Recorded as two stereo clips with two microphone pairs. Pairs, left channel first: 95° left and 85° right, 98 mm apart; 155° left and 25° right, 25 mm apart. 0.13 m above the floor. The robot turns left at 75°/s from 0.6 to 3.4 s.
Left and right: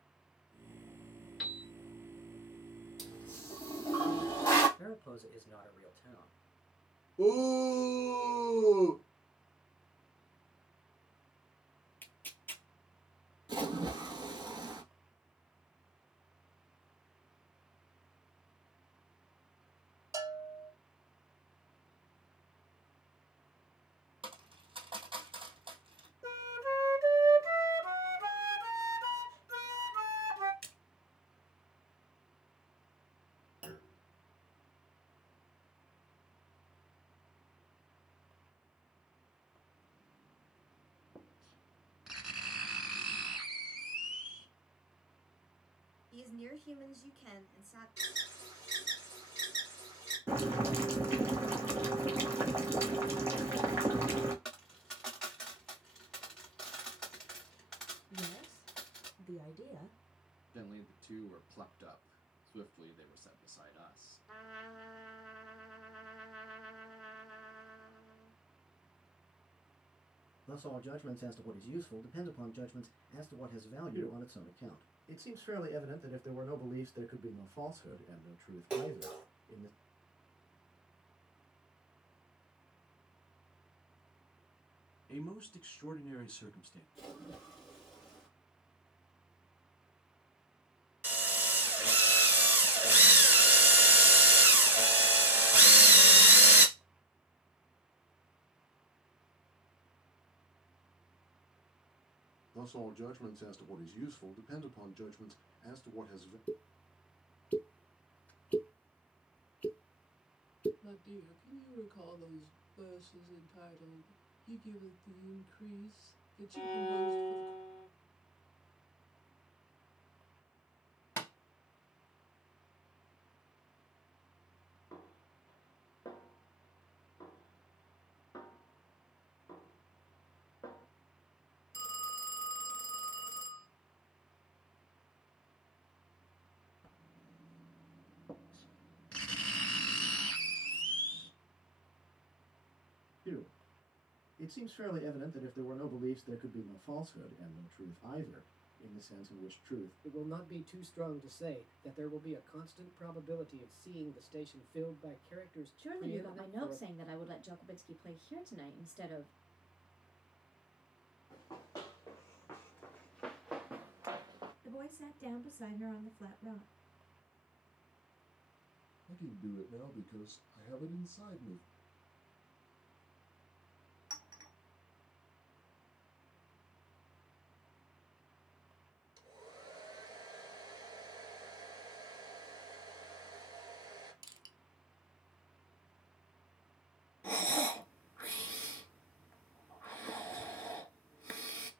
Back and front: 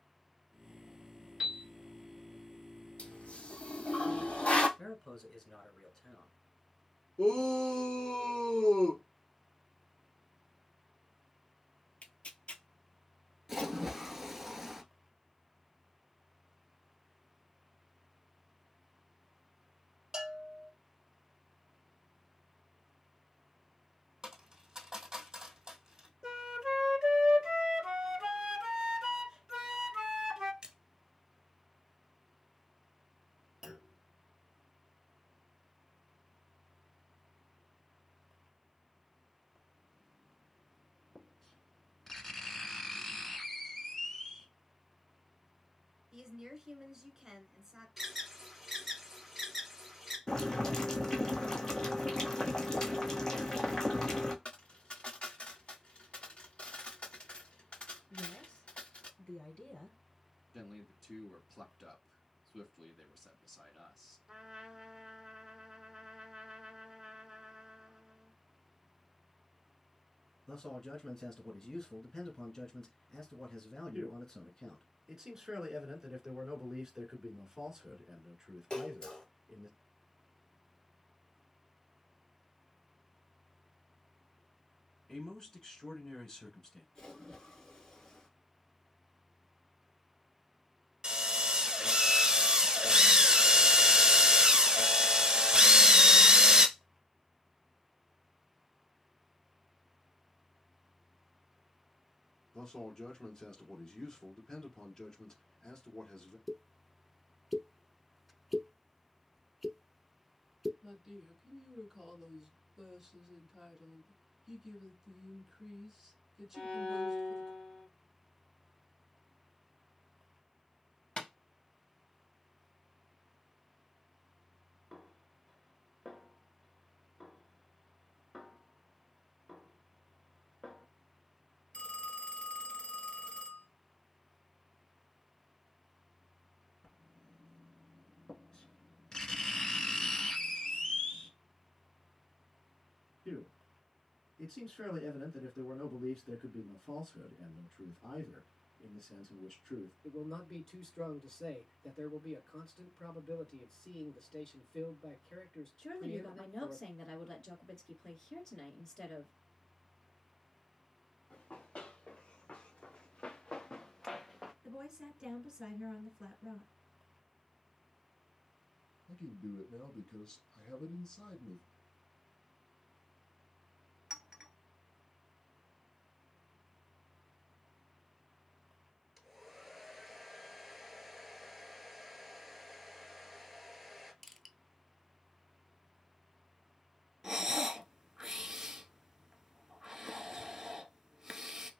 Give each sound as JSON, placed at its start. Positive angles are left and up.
{"t": 1.4, "sound": "a piano", "azimuth_deg": 15, "distance_m": 0.8}
{"t": 3.0, "sound": "a toilet flushing", "azimuth_deg": -175, "distance_m": 1.7}
{"t": 4.8, "sound": "a man speaking", "azimuth_deg": 135, "distance_m": 1.2}
{"t": 7.2, "sound": "a shout", "azimuth_deg": 145, "distance_m": 2.0}
{"t": 12.0, "sound": "tearing paper", "azimuth_deg": 165, "distance_m": 0.6}
{"t": 13.5, "sound": "a splash", "azimuth_deg": -100, "distance_m": 0.7}
{"t": 20.1, "sound": "a bell", "azimuth_deg": -65, "distance_m": 1.1}
{"t": 24.2, "sound": "a dropped coin", "azimuth_deg": -90, "distance_m": 1.5}
{"t": 26.2, "sound": "a flute", "azimuth_deg": -70, "distance_m": 1.0}
{"t": 30.6, "sound": "a splash", "azimuth_deg": 10, "distance_m": 1.2}
{"t": 33.6, "sound": "a clunk", "azimuth_deg": -45, "distance_m": 0.6}
{"t": 39.5, "sound": "writing", "azimuth_deg": -155, "distance_m": 1.1}
{"t": 46.1, "sound": "a woman speaking", "azimuth_deg": 5, "distance_m": 1.2}
{"t": 48.0, "sound": "an alarm", "azimuth_deg": -100, "distance_m": 2.0}
{"t": 50.3, "sound": "boiling", "azimuth_deg": -145, "distance_m": 1.1}
{"t": 54.5, "sound": "a dropped coin", "azimuth_deg": -175, "distance_m": 1.8}
{"t": 58.1, "sound": "a woman speaking", "azimuth_deg": 150, "distance_m": 2.0}
{"t": 60.5, "sound": "a man speaking", "azimuth_deg": -125, "distance_m": 1.4}
{"t": 64.3, "sound": "a trumpet", "azimuth_deg": 5, "distance_m": 0.7}
{"t": 70.5, "sound": "a man speaking", "azimuth_deg": 130, "distance_m": 1.2}
{"t": 73.9, "sound": "a man speaking", "azimuth_deg": -65, "distance_m": 1.4}
{"t": 78.7, "sound": "a splash", "azimuth_deg": -160, "distance_m": 2.5}
{"t": 85.1, "sound": "a man speaking", "azimuth_deg": 160, "distance_m": 1.3}
{"t": 87.0, "sound": "a splash", "azimuth_deg": -170, "distance_m": 2.0}
{"t": 91.0, "sound": "a drill", "azimuth_deg": -25, "distance_m": 1.1}
{"t": 102.5, "sound": "a man speaking", "azimuth_deg": -175, "distance_m": 1.3}
{"t": 106.5, "sound": "a pop", "azimuth_deg": 65, "distance_m": 0.5}
{"t": 110.8, "sound": "a woman speaking", "azimuth_deg": 20, "distance_m": 1.2}
{"t": 116.5, "sound": "a violin", "azimuth_deg": -175, "distance_m": 2.0}
{"t": 121.2, "sound": "tapping", "azimuth_deg": 155, "distance_m": 1.8}
{"t": 124.9, "sound": "a snare drum", "azimuth_deg": 75, "distance_m": 0.6}
{"t": 131.7, "sound": "a phone ringing", "azimuth_deg": 145, "distance_m": 1.5}
{"t": 136.8, "sound": "writing", "azimuth_deg": 160, "distance_m": 1.6}
{"t": 143.2, "sound": "a man speaking", "azimuth_deg": -155, "distance_m": 1.8}
{"t": 150.0, "sound": "a man speaking", "azimuth_deg": -165, "distance_m": 1.9}
{"t": 155.8, "sound": "a woman speaking", "azimuth_deg": -155, "distance_m": 1.7}
{"t": 161.3, "sound": "running footsteps", "azimuth_deg": 145, "distance_m": 1.7}
{"t": 164.6, "sound": "a woman speaking", "azimuth_deg": -25, "distance_m": 1.4}
{"t": 169.1, "sound": "a man speaking", "azimuth_deg": 130, "distance_m": 1.4}
{"t": 174.1, "sound": "a clink", "azimuth_deg": -80, "distance_m": 1.5}
{"t": 179.2, "sound": "a hair dryer", "azimuth_deg": -110, "distance_m": 0.8}
{"t": 184.2, "sound": "crushing", "azimuth_deg": -120, "distance_m": 0.5}
{"t": 187.2, "sound": "breathing", "azimuth_deg": 35, "distance_m": 0.8}